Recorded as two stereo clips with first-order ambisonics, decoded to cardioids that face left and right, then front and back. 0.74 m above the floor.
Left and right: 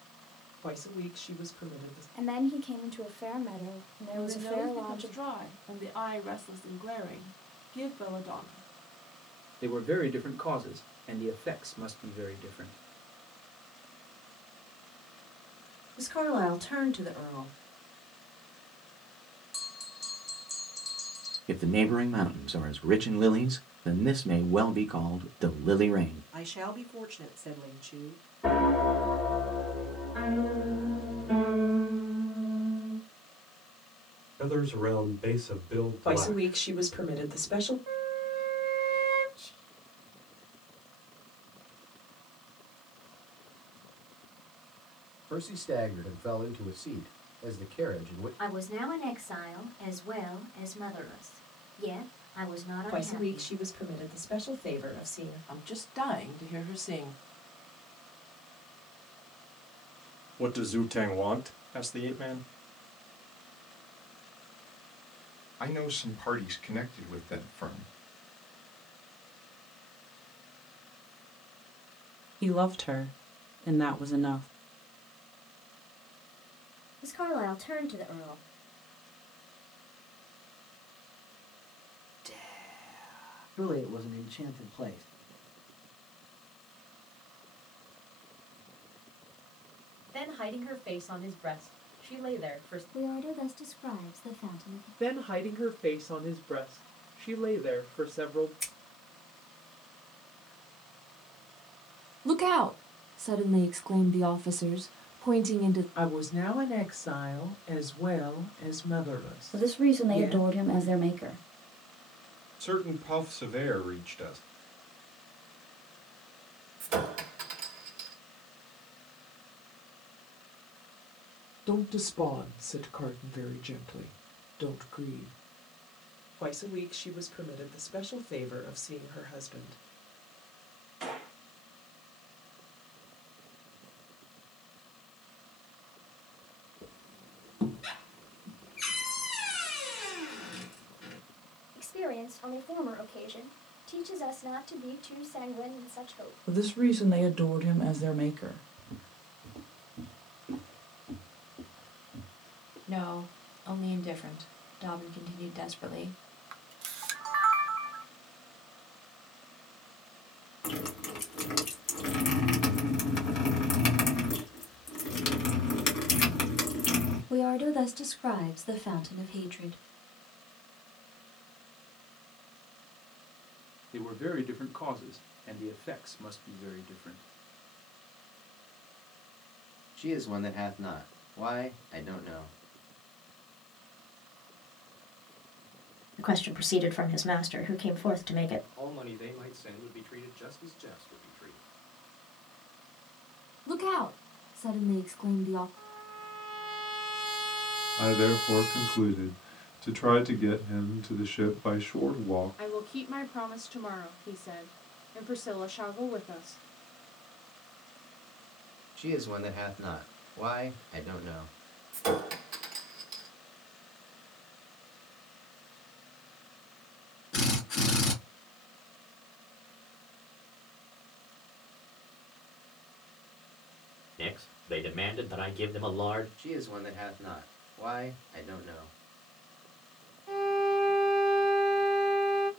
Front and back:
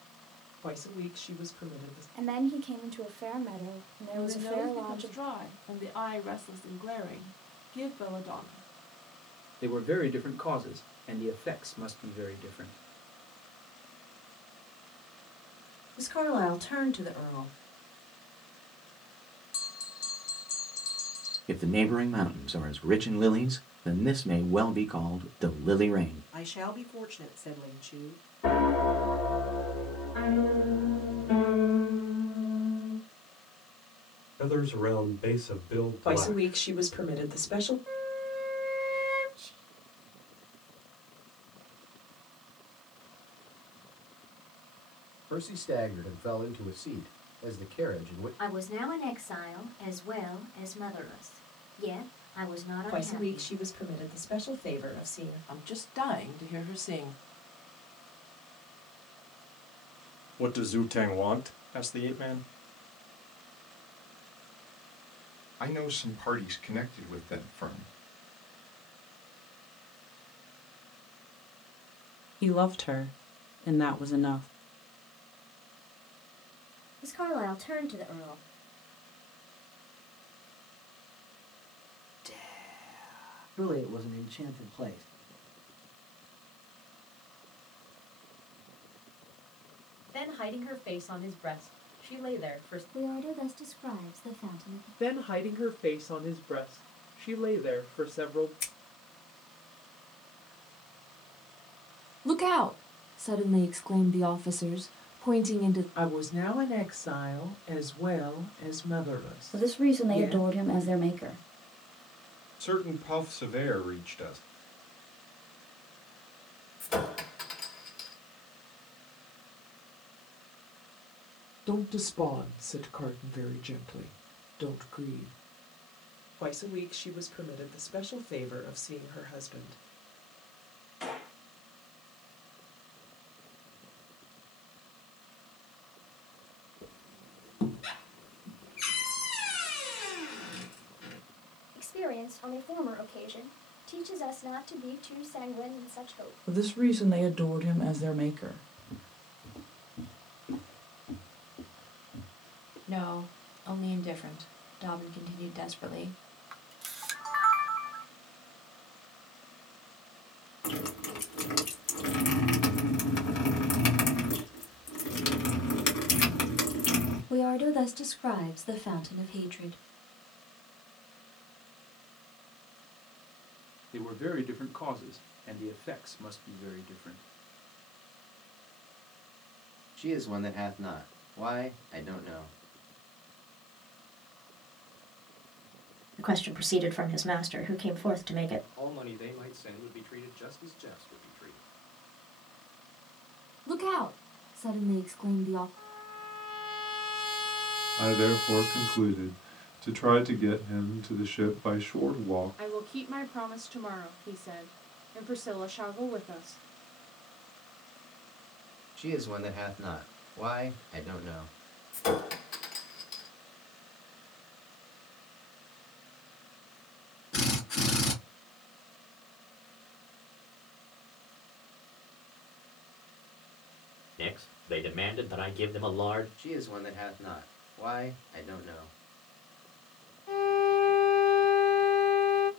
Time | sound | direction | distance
0.6 | a woman speaking | 10° left | 1.2 m
2.1 | a woman speaking | 170° right | 0.6 m
4.1 | a woman speaking | 10° left | 0.9 m
9.6 | a man speaking | 35° right | 1.5 m
16.0 | a woman speaking | 5° right | 2 m
19.5 | a bell | straight ahead | 0.9 m
21.5 | a man speaking | 115° right | 0.5 m
26.3 | a woman speaking | 40° right | 1.4 m
28.4 | a piano | 5° right | 1.9 m
34.4 | a man speaking | 5° right | 1.9 m
36.0 | a woman speaking | 25° left | 1.7 m
37.9 | a flute | 95° right | 1.0 m
39.4 | whispering | straight behind | 0.9 m
45.3 | a man speaking | 15° right | 2 m
48.4 | a woman speaking | 25° left | 1.7 m
52.9 | a woman speaking | 5° right | 2 m
55.5 | a woman speaking | 15° left | 1.0 m
60.4 | a man speaking | 5° right | 0.8 m
65.6 | a man speaking | 35° left | 1.2 m
72.4 | a woman speaking | 15° right | 0.6 m
77.0 | a woman speaking | 45° left | 1.2 m
82.2 | whispering | 40° right | 0.8 m
83.6 | a man speaking | 85° left | 1.0 m
90.1 | a woman speaking | 15° right | 1.9 m
92.9 | a woman speaking | 85° left | 1.1 m
95.0 | a woman speaking | 20° right | 0.7 m
98.6 | scissors | 5° right | 1.9 m
102.2 | a woman speaking | 90° right | 0.5 m
106.0 | a woman speaking | 35° left | 1.9 m
109.5 | a woman speaking | 105° right | 1.1 m
112.6 | a man speaking | 30° right | 1.5 m
116.8 | a clink | 60° right | 0.9 m
121.7 | a woman speaking | 50° left | 0.7 m
126.4 | a woman speaking | 30° left | 1.0 m
131.0 | a gunshot | 65° right | 0.8 m
136.8 | a squeak | 25° left | 1.2 m
141.8 | a woman speaking | 10° left | 1.9 m
146.5 | a woman speaking | 115° right | 0.8 m
148.8 | footsteps | 105° right | 1.1 m
152.9 | a woman speaking | 30° left | 1.4 m
156.5 | a camera shutter | 100° right | 0.6 m
160.6 | dripping | 35° left | 1.5 m
167.3 | a woman speaking | 30° left | 1.6 m
173.9 | a man speaking | 30° left | 0.6 m
180.0 | a man speaking | 85° left | 1.0 m
186.2 | a woman speaking | 105° left | 0.9 m
188.8 | a man speaking | 10° left | 1.5 m
193.7 | a woman speaking | 95° left | 1.1 m
195.8 | a trumpet | 15° left | 1.9 m
198.0 | a man speaking | 130° left | 1.1 m
202.6 | a woman speaking | 125° left | 0.6 m
209.0 | a man speaking | 105° right | 1.2 m
211.9 | a clink | 45° right | 0.9 m
217.3 | a drill | 45° left | 1.6 m
224.2 | a man speaking | 5° left | 1.8 m
226.4 | a man speaking | 25° right | 1.1 m
230.3 | a violin | 20° right | 1.2 m